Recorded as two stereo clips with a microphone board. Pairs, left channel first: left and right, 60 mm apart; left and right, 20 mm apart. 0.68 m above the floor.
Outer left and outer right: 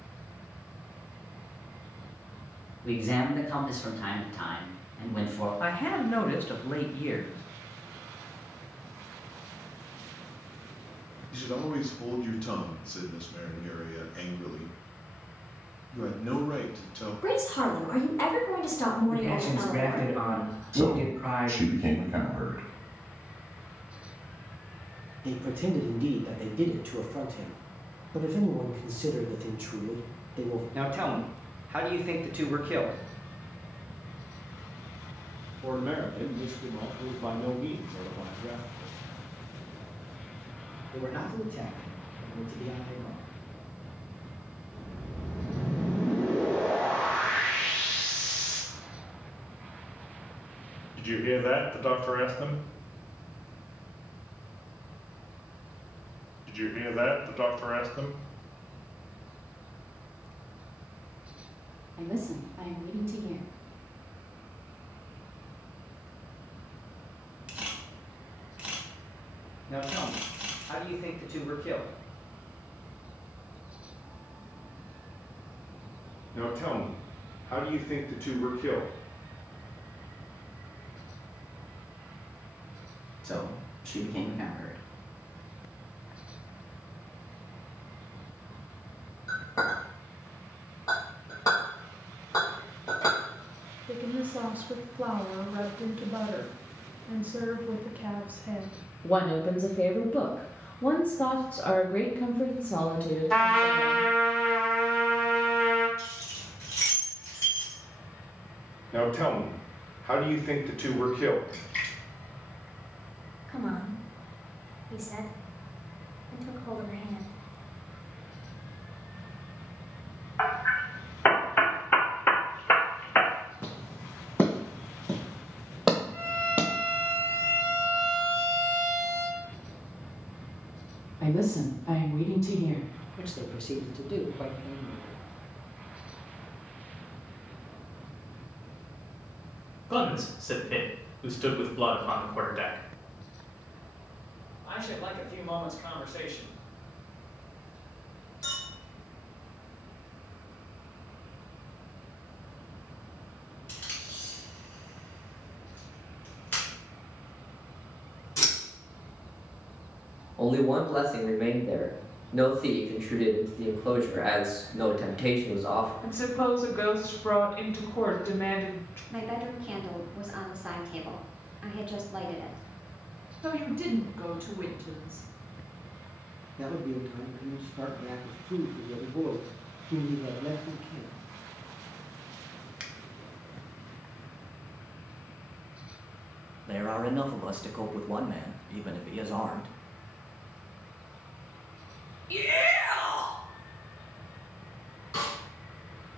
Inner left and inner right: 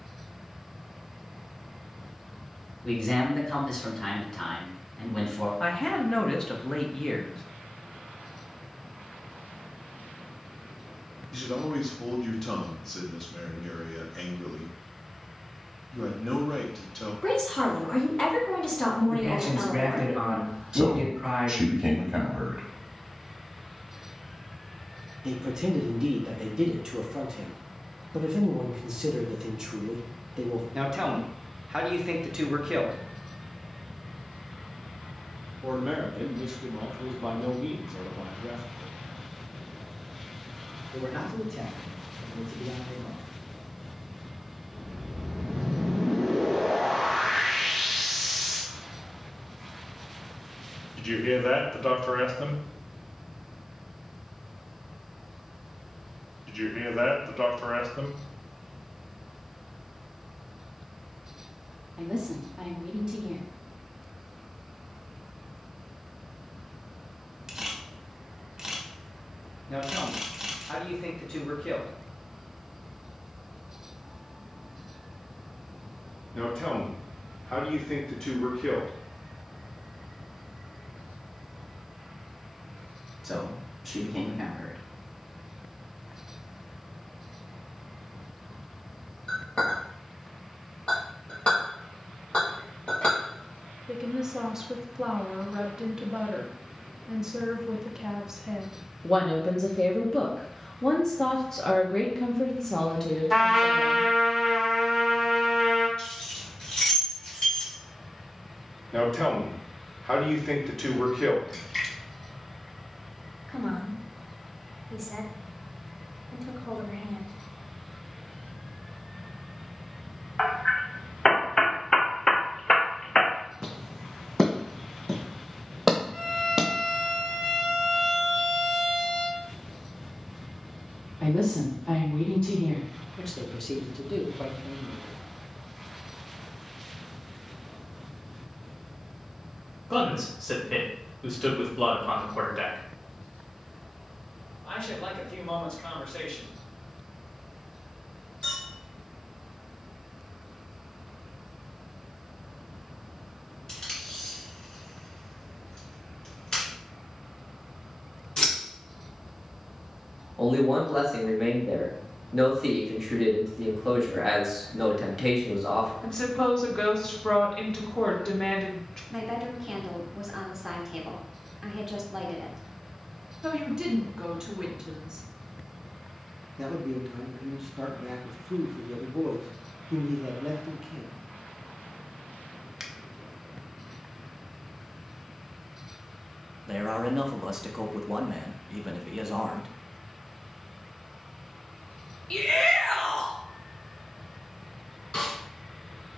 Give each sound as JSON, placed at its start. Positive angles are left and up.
{"t": 2.8, "sound": "a man speaking", "side_deg": 35, "distance_m": 1.7}
{"t": 5.6, "sound": "a man speaking", "side_deg": 35, "distance_m": 0.6}
{"t": 11.3, "sound": "a man speaking", "side_deg": 15, "distance_m": 0.6}
{"t": 17.2, "sound": "a woman speaking", "side_deg": 50, "distance_m": 1.3}
{"t": 19.1, "sound": "a man speaking", "side_deg": -20, "distance_m": 1.4}
{"t": 20.7, "sound": "a man speaking", "side_deg": -50, "distance_m": 1.1}
{"t": 25.2, "sound": "a man speaking", "side_deg": -30, "distance_m": 0.6}
{"t": 30.7, "sound": "a man speaking", "side_deg": -25, "distance_m": 0.8}
{"t": 35.6, "sound": "a man speaking", "side_deg": -25, "distance_m": 1.1}
{"t": 40.9, "sound": "a man speaking", "side_deg": 30, "distance_m": 1.4}
{"t": 44.7, "sound": "a whoosh", "side_deg": 15, "distance_m": 1.2}
{"t": 51.0, "sound": "a man speaking", "side_deg": 35, "distance_m": 0.9}
{"t": 56.5, "sound": "a man speaking", "side_deg": 0, "distance_m": 0.9}
{"t": 62.0, "sound": "a woman speaking", "side_deg": -40, "distance_m": 1.1}
{"t": 67.5, "sound": "a camera shutter", "side_deg": -20, "distance_m": 0.9}
{"t": 69.7, "sound": "a man speaking", "side_deg": 50, "distance_m": 1.0}
{"t": 76.3, "sound": "a man speaking", "side_deg": 40, "distance_m": 1.9}
{"t": 83.2, "sound": "a man speaking", "side_deg": 10, "distance_m": 1.2}
{"t": 89.3, "sound": "a clink", "side_deg": 85, "distance_m": 1.7}
{"t": 93.9, "sound": "a woman speaking", "side_deg": -30, "distance_m": 0.7}
{"t": 99.0, "sound": "a woman speaking", "side_deg": 30, "distance_m": 0.5}
{"t": 103.3, "sound": "a trumpet", "side_deg": 10, "distance_m": 0.9}
{"t": 106.0, "sound": "keys jangling", "side_deg": 60, "distance_m": 1.8}
{"t": 108.9, "sound": "a man speaking", "side_deg": 20, "distance_m": 1.2}
{"t": 111.5, "sound": "a splash", "side_deg": 20, "distance_m": 1.1}
{"t": 113.5, "sound": "a woman speaking", "side_deg": 0, "distance_m": 0.8}
{"t": 120.4, "sound": "hammering", "side_deg": 35, "distance_m": 0.6}
{"t": 123.6, "sound": "footsteps", "side_deg": 35, "distance_m": 1.9}
{"t": 126.1, "sound": "a violin", "side_deg": 40, "distance_m": 2.5}
{"t": 131.2, "sound": "a woman speaking", "side_deg": 65, "distance_m": 2.5}
{"t": 133.2, "sound": "a man speaking", "side_deg": 15, "distance_m": 0.8}
{"t": 139.9, "sound": "a man speaking", "side_deg": 5, "distance_m": 1.2}
{"t": 144.6, "sound": "a man speaking", "side_deg": 75, "distance_m": 2.0}
{"t": 148.4, "sound": "a clink", "side_deg": 85, "distance_m": 2.0}
{"t": 153.7, "sound": "tape being pulled", "side_deg": 35, "distance_m": 2.0}
{"t": 158.4, "sound": "scissors", "side_deg": 65, "distance_m": 1.6}
{"t": 160.4, "sound": "a man speaking", "side_deg": -10, "distance_m": 1.2}
{"t": 166.0, "sound": "a woman speaking", "side_deg": 40, "distance_m": 1.1}
{"t": 169.1, "sound": "a woman speaking", "side_deg": -20, "distance_m": 0.8}
{"t": 173.4, "sound": "a woman speaking", "side_deg": -35, "distance_m": 1.1}
{"t": 176.6, "sound": "a man speaking", "side_deg": -20, "distance_m": 0.6}
{"t": 182.8, "sound": "a finger snap", "side_deg": -15, "distance_m": 0.5}
{"t": 186.7, "sound": "a man speaking", "side_deg": -20, "distance_m": 0.5}
{"t": 192.3, "sound": "a shout", "side_deg": 35, "distance_m": 0.9}
{"t": 195.1, "sound": "a snare drum", "side_deg": 65, "distance_m": 2.0}